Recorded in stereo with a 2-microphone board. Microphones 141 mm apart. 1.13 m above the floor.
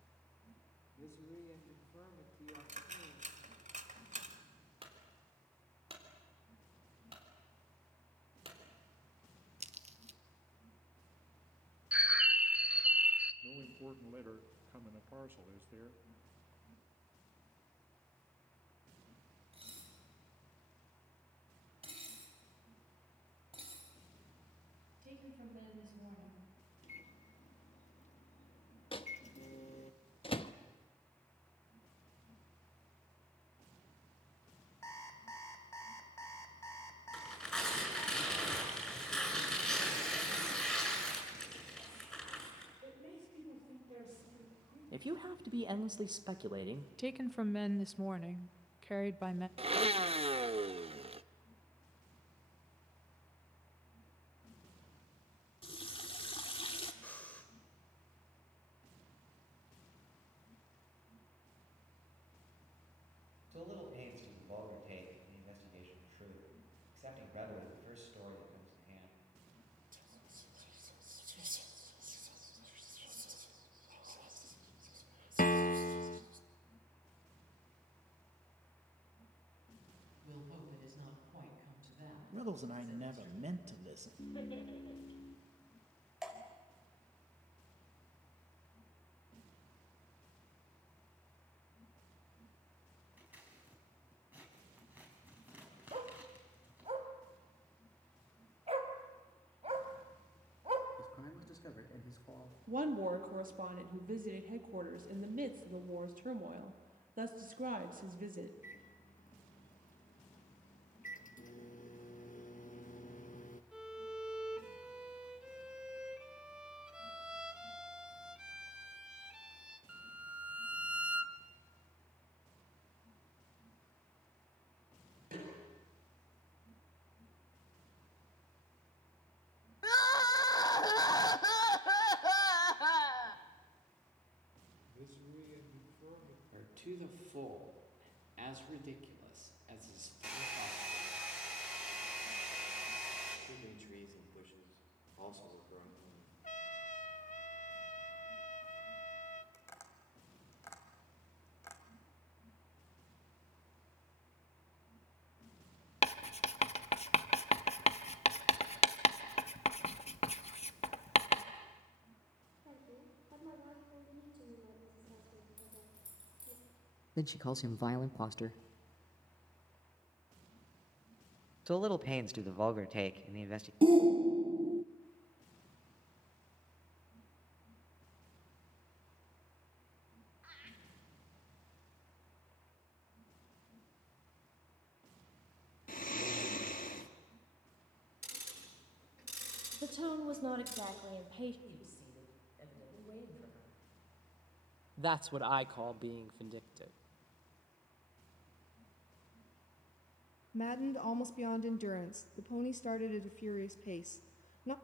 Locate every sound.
0.9 s a man speaking: 20° left (ahead or behind), 4 m
2.5 s a dropped coin: 60° right (ahead or behind), 1.5 m
4.8 s a clunk: 40° right (ahead or behind), 3.5 m
9.6 s a crack: 50° right (ahead or behind), 0.8 m
11.9 s a bird: 10° right (ahead or behind), 0.7 m
13.4 s a man speaking: 15° right (ahead or behind), 1.6 m
19.5 s dishes clattering: 45° right (ahead or behind), 4 m
25.0 s a woman speaking: 75° right (ahead or behind), 8 m
26.8 s a microwave: 55° left (ahead or behind), 1.1 m
28.9 s a microwave: 40° left (ahead or behind), 0.9 m
34.8 s an alarm clock: 20° left (ahead or behind), 2.5 m
37.1 s tearing paper: 5° left (ahead or behind), 6.5 m
42.8 s a woman speaking: 55° right (ahead or behind), 5.5 m
44.9 s a woman speaking: 30° right (ahead or behind), 1.3 m
47.0 s a woman speaking: centre (ahead or behind), 0.8 m
49.6 s a blender: 45° right (ahead or behind), 0.6 m
55.6 s a running tap: 40° left (ahead or behind), 1.8 m
57.0 s breathing: 10° left (ahead or behind), 2.0 m
63.5 s a man speaking: 55° right (ahead or behind), 6.5 m
69.9 s whispering: 75° right (ahead or behind), 2.5 m
75.4 s a piano: 75° left (ahead or behind), 0.7 m
80.2 s a woman speaking: 90° right, 8 m
82.3 s a man speaking: 55° right (ahead or behind), 1.3 m
84.2 s laughter: 35° left (ahead or behind), 2.5 m
86.2 s dripping: 5° right (ahead or behind), 4 m
93.2 s scissors: 10° right (ahead or behind), 5 m
95.9 s a dog barking: 50° right (ahead or behind), 2 m
101.0 s a man speaking: 25° left (ahead or behind), 2.5 m
102.7 s a woman speaking: 75° right (ahead or behind), 2.5 m
108.6 s a microwave: 70° left (ahead or behind), 1.1 m
113.7 s a violin: 5° right (ahead or behind), 1.5 m
119.9 s a violin: 10° right (ahead or behind), 0.7 m
125.3 s a snare drum: 85° right, 10 m
129.8 s crying: 30° left (ahead or behind), 0.6 m
134.9 s a man speaking: 70° right (ahead or behind), 4 m
136.5 s a man speaking: 65° right (ahead or behind), 3.5 m
140.2 s a hair dryer: 10° right (ahead or behind), 9 m
143.5 s a man speaking: 65° left (ahead or behind), 4 m
146.4 s a trumpet: 65° left (ahead or behind), 0.7 m
149.5 s tapping: 20° left (ahead or behind), 2 m
156.0 s writing: 50° left (ahead or behind), 0.7 m
162.7 s a woman speaking: 35° right (ahead or behind), 3.5 m
165.6 s keys jangling: 35° right (ahead or behind), 7 m
167.2 s a man speaking: 25° left (ahead or behind), 0.6 m
171.7 s a man speaking: 5° right (ahead or behind), 0.7 m
173.8 s a shout: 35° right (ahead or behind), 0.5 m
180.4 s laughter: 10° right (ahead or behind), 4.5 m
185.9 s snoring: 80° left, 1.3 m
188.2 s ticking: 20° right (ahead or behind), 10 m
189.8 s a woman speaking: 40° right (ahead or behind), 2 m
191.7 s a woman speaking: 15° left (ahead or behind), 5.5 m
195.0 s a man speaking: 35° right (ahead or behind), 0.5 m
200.5 s a woman speaking: 65° left (ahead or behind), 0.7 m